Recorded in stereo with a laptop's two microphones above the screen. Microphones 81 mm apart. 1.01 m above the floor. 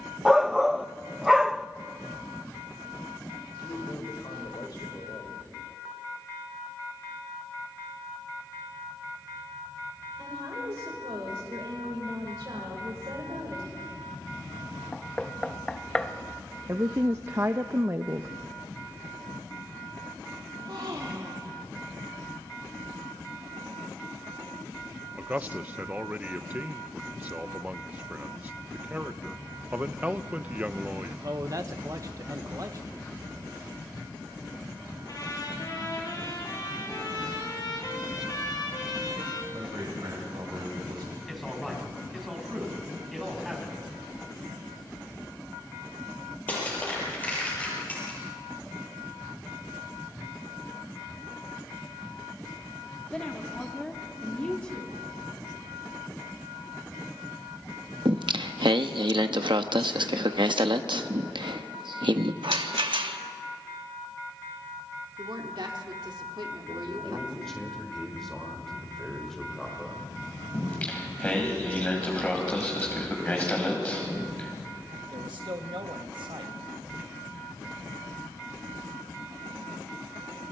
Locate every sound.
0.2 s a shout: 5° right (ahead or behind), 0.5 m
3.6 s a man speaking: 60° left (ahead or behind), 5.5 m
10.2 s a woman speaking: 65° right (ahead or behind), 5 m
14.9 s knocking: 15° left (ahead or behind), 1.0 m
16.7 s a woman speaking: 35° right (ahead or behind), 0.7 m
20.5 s a gasp: 70° right (ahead or behind), 3 m
25.2 s a man speaking: 20° right (ahead or behind), 0.5 m
31.2 s a man speaking: 45° right (ahead or behind), 0.8 m
35.1 s a trumpet: 50° left (ahead or behind), 5 m
39.5 s a man speaking: 70° right (ahead or behind), 6 m
41.3 s a man speaking: centre (ahead or behind), 6 m
46.5 s crushing: 20° left (ahead or behind), 8.5 m
53.1 s a woman speaking: 10° left (ahead or behind), 2.5 m
58.0 s singing: 80° right, 0.8 m
62.4 s a rattle: 90° right, 1.1 m
65.2 s a woman speaking: 70° right (ahead or behind), 2.5 m
66.7 s a man speaking: 5° left (ahead or behind), 5 m
70.5 s singing: 20° left (ahead or behind), 3 m
75.1 s a man speaking: 75° right (ahead or behind), 1.2 m